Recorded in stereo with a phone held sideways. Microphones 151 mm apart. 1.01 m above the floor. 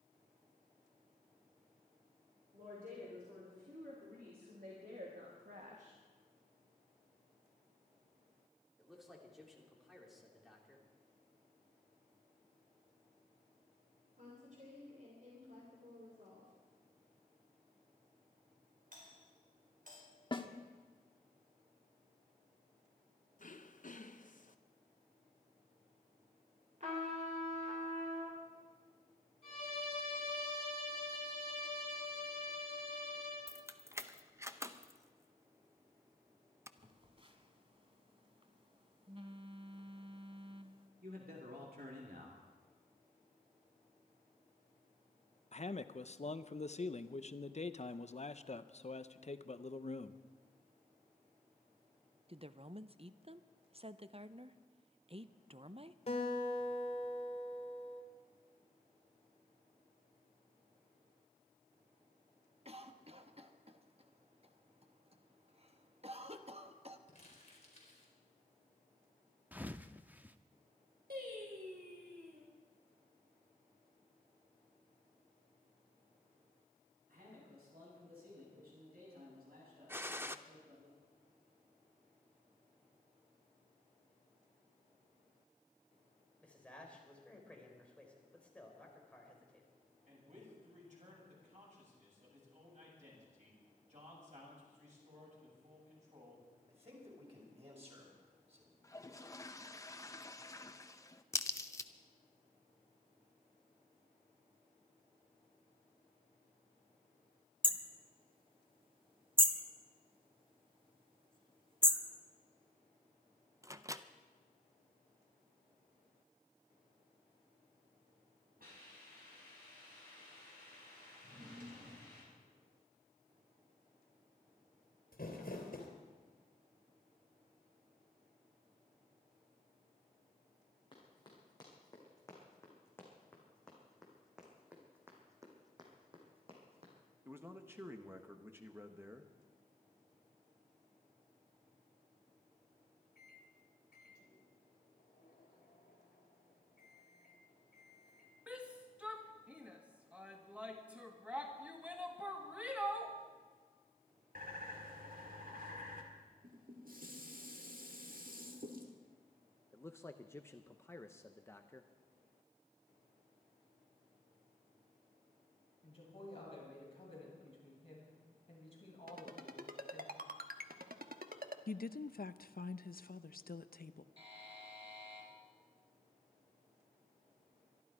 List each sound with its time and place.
2.5 s a woman speaking: 65° right (ahead or behind), 5.5 m; by 6.0 s 50° right (ahead or behind), 1.5 m
8.8 s a man speaking: centre (ahead or behind), 3 m
14.2 s a woman speaking: 55° right (ahead or behind), 3 m
18.9 s a doorbell: 65° right (ahead or behind), 5 m
20.3 s a snare drum: 30° left (ahead or behind), 1.0 m
23.4 s throat clearing: 60° left (ahead or behind), 0.7 m
26.8 s a trumpet: 50° right (ahead or behind), 3 m
29.4 s a violin: 40° left (ahead or behind), 8.5 m
33.5 s keys jangling: 20° right (ahead or behind), 0.6 m
36.8 s a phone buzzing: 35° right (ahead or behind), 1.2 m
41.0 s a man speaking: 75° right (ahead or behind), 2 m
45.5 s a man speaking: 50° left (ahead or behind), 0.6 m
52.3 s a woman speaking: 40° right (ahead or behind), 0.5 m
56.1 s a guitar: 45° left (ahead or behind), 2 m
62.6 s a cough: 45° right (ahead or behind), 1.0 m
67.1 s crumpling: 50° left (ahead or behind), 4.5 m
69.5 s a thud: 10° right (ahead or behind), 0.6 m
71.1 s singing: 75° right (ahead or behind), 3.5 m
77.1 s a man speaking: 75° right (ahead or behind), 8.5 m
79.9 s a gunshot: 15° right (ahead or behind), 0.6 m
86.4 s a man speaking: 5° left (ahead or behind), 3.5 m
90.1 s a man speaking: 50° right (ahead or behind), 7.5 m
96.7 s a man speaking: 40° right (ahead or behind), 5.5 m
98.8 s a toilet flushing: 20° left (ahead or behind), 0.7 m
101.3 s a crack: 20° left (ahead or behind), 0.7 m
107.6 s hammering: 35° right (ahead or behind), 1.0 m
113.6 s a microwave: 20° right (ahead or behind), 0.5 m
118.6 s a hiss: 80° right, 7 m
121.2 s a drawer: 70° right (ahead or behind), 5.5 m
125.1 s crumpling: 75° left (ahead or behind), 3 m
130.9 s running footsteps: 30° left (ahead or behind), 5 m; by 136.9 s 45° right (ahead or behind), 3.5 m
137.2 s a man speaking: 15° right (ahead or behind), 1.3 m
143.2 s a microwave: 80° left, 3.5 m
148.5 s a shout: 10° right (ahead or behind), 1.9 m
154.3 s a bird: 65° right (ahead or behind), 2.5 m
156.4 s dishes clattering: 70° right (ahead or behind), 1.4 m
159.7 s a man speaking: 15° left (ahead or behind), 0.7 m
165.8 s a woman speaking: 40° left (ahead or behind), 7 m
169.1 s a ringtone: 75° right (ahead or behind), 0.9 m
171.7 s a woman speaking: 75° left (ahead or behind), 0.6 m
174.2 s a buzzer: 40° right (ahead or behind), 5 m